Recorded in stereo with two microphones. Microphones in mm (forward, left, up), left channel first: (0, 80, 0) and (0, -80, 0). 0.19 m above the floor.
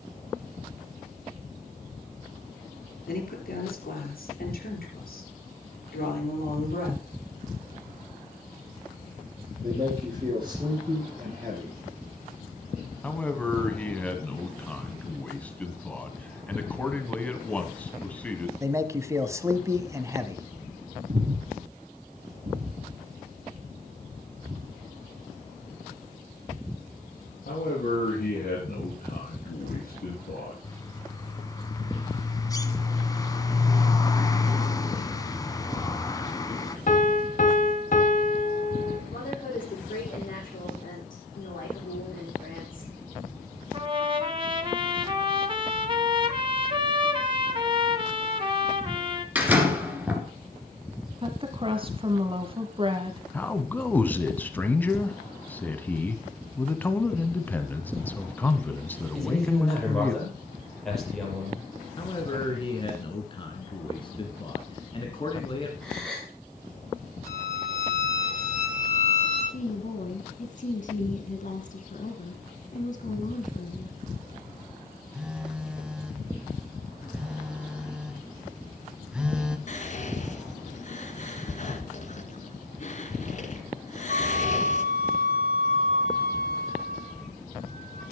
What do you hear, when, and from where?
3.1 s a woman speaking: 70° left (ahead or behind), 4.5 m
9.6 s a man speaking: 30° right (ahead or behind), 4 m
13.0 s a man speaking: 10° left (ahead or behind), 1.5 m
18.6 s a man speaking: 20° right (ahead or behind), 1.1 m
21.1 s breathing: 55° right (ahead or behind), 1.6 m
27.4 s a man speaking: 70° left (ahead or behind), 4.5 m
30.6 s a bird: 25° left (ahead or behind), 1.2 m
36.9 s a piano: 55° left (ahead or behind), 1.3 m
39.1 s a woman speaking: 55° left (ahead or behind), 8 m
43.7 s a trumpet: 35° right (ahead or behind), 1.5 m
49.4 s a door slam: 10° right (ahead or behind), 2.5 m
51.2 s a woman speaking: 35° right (ahead or behind), 1.2 m
53.3 s a man speaking: 10° left (ahead or behind), 1.1 m
59.1 s a man speaking: centre (ahead or behind), 6 m
62.0 s a man speaking: 30° left (ahead or behind), 1.8 m
65.8 s a gasp: 5° left (ahead or behind), 4.5 m
67.2 s a violin: 20° left (ahead or behind), 5 m
69.5 s a woman speaking: 55° left (ahead or behind), 2 m
75.1 s a phone buzzing: 5° right (ahead or behind), 0.8 m
79.7 s whispering: 50° left (ahead or behind), 1.8 m
84.1 s a flute: 80° left, 5 m